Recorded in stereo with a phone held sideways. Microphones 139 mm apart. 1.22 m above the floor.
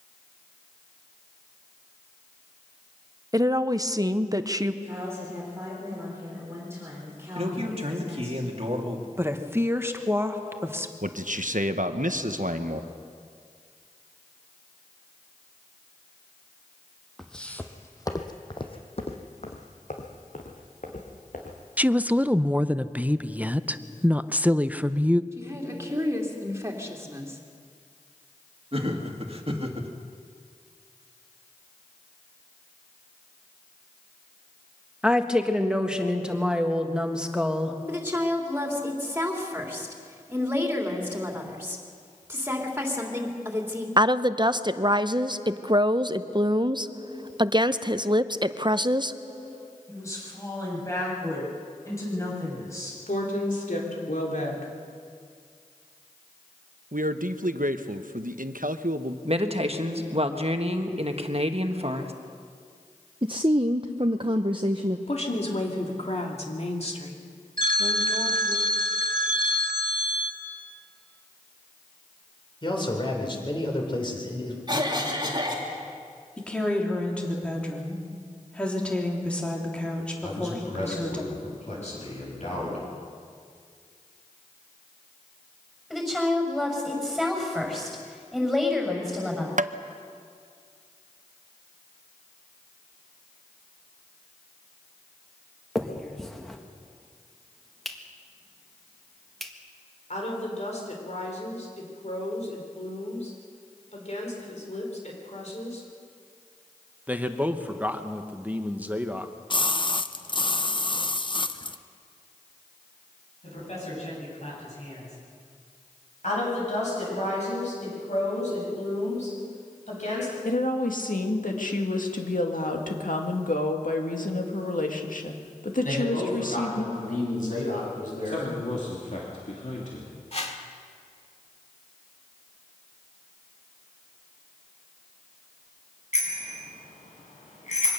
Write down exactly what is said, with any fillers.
It had always seemed that she Pinocchio turned the key and the door opened. but a fierce waft of s- What did she say about Missus Langmore? She was little more than a baby yet, not silly from youth. She had a curious infectiousness. I've taken a notion into my old numbskull. The child loves itself first, and later learns to love others, to sacrifice something of its ego. Out of the dust it rises, it grows, it blooms. Against his lips it presses. He was falling backward into nothingness. Thornton stepped well back. We are deeply grateful for the incalculable meditations while journeying in a Canadian forest. It seemed, from the conversation of pushing his way through the crowds in Main Street, young George would... He also ravaged many other places in his... He carried her into the bedroom, hesitating beside the couch before he put her down. The perplexity of dowry. The child loves itself first, and later learns to love others. Out of the dust it rises, it grows, it blooms. Against his lips it presses. They had both forgotten that the demon Zadok. The professor gently clapped his hands. Out of the dust it rises, it grows, it blooms. Against it had always seemed that she was to be allowed to come and go by reason of her relationship, but that they she was to receive the demon Zadok was there. Seven was in fact behind him.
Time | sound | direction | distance
3.3 | a woman speaking | 25° right (ahead or behind) | 0.8 m
4.8 | a woman speaking | 20° right (ahead or behind) | 4.5 m
7.3 | a man speaking | 45° right (ahead or behind) | 2.5 m
9.2 | a woman speaking | 15° right (ahead or behind) | 1.2 m
11.0 | a man speaking | 70° right (ahead or behind) | 1.0 m
17.2 | footsteps | centre (ahead or behind) | 1.6 m
21.8 | a woman speaking | 10° right (ahead or behind) | 0.5 m
25.3 | a woman speaking | 20° right (ahead or behind) | 2.5 m
28.7 | laughter | 45° right (ahead or behind) | 1.9 m
35.0 | a woman speaking | 5° right (ahead or behind) | 1.5 m
37.9 | a woman speaking | 15° right (ahead or behind) | 3.5 m
44.0 | a woman speaking | 35° right (ahead or behind) | 0.6 m
49.9 | a woman speaking | 20° left (ahead or behind) | 6.5 m
53.1 | a woman speaking | 75° left (ahead or behind) | 4 m
56.9 | a man speaking | 80° right | 0.9 m
59.2 | a woman speaking | 45° right (ahead or behind) | 1.4 m
63.2 | a woman speaking | 40° right (ahead or behind) | 0.7 m
65.1 | a woman speaking | 50° left (ahead or behind) | 2.5 m
67.6 | a phone ringing | 75° right (ahead or behind) | 2.5 m
72.6 | a man speaking | 35° left (ahead or behind) | 3.5 m
74.7 | a cough | 35° right (ahead or behind) | 3 m
76.4 | a woman speaking | 10° left (ahead or behind) | 3.5 m
80.2 | a man speaking | 55° left (ahead or behind) | 9.5 m
85.9 | a woman speaking | 5° left (ahead or behind) | 6.5 m
89.6 | tapping | 65° right (ahead or behind) | 0.6 m
95.8 | a finger snap | centre (ahead or behind) | 1.6 m
100.1 | a woman speaking | 55° left (ahead or behind) | 4.5 m
107.1 | a man speaking | 10° right (ahead or behind) | 1.0 m
109.5 | a splash | 35° left (ahead or behind) | 0.6 m
113.4 | a man speaking | 55° left (ahead or behind) | 10 m
116.2 | a woman speaking | 60° left (ahead or behind) | 8.5 m
120.5 | a woman speaking | 75° left (ahead or behind) | 2 m
125.8 | a man speaking | 70° left (ahead or behind) | 8.5 m
128.2 | a man speaking | 60° left (ahead or behind) | 3 m
130.3 | a whoosh | 50° left (ahead or behind) | 1.8 m
136.1 | a bicycle bell | 60° left (ahead or behind) | 7 m